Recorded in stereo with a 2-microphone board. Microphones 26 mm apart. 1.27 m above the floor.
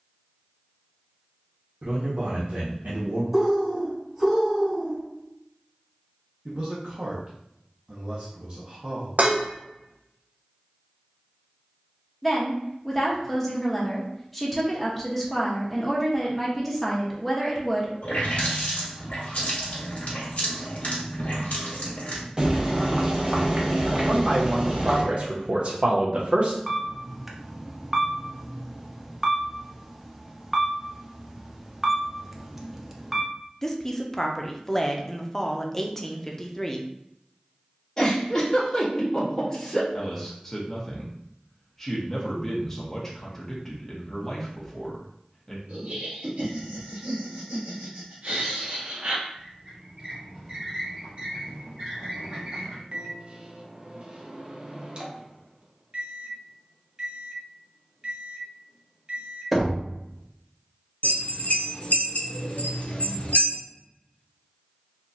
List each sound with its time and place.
1.8 s a man speaking: 75° right (ahead or behind), 1.1 m
3.3 s a bird: 15° right (ahead or behind), 1.6 m
6.5 s a man speaking: 40° right (ahead or behind), 0.9 m
9.2 s dishes clattering: 65° right (ahead or behind), 1.0 m
12.2 s a woman speaking: 5° left (ahead or behind), 1.2 m
18.0 s a running tap: 55° left (ahead or behind), 1.5 m
22.4 s boiling: 30° right (ahead or behind), 0.8 m
24.0 s a man speaking: 45° right (ahead or behind), 1.0 m
26.7 s a camera shutter: 10° right (ahead or behind), 0.5 m
33.6 s a woman speaking: 15° left (ahead or behind), 0.6 m
38.0 s a giggle: 25° left (ahead or behind), 1.3 m
39.9 s a man speaking: 15° left (ahead or behind), 1.2 m
45.7 s laughter: 60° right (ahead or behind), 1.6 m
49.3 s a squeak: 45° right (ahead or behind), 1.6 m
52.9 s a microwave: 35° right (ahead or behind), 0.7 m
59.5 s knocking: 10° right (ahead or behind), 0.9 m
61.0 s a bell: 70° left (ahead or behind), 0.6 m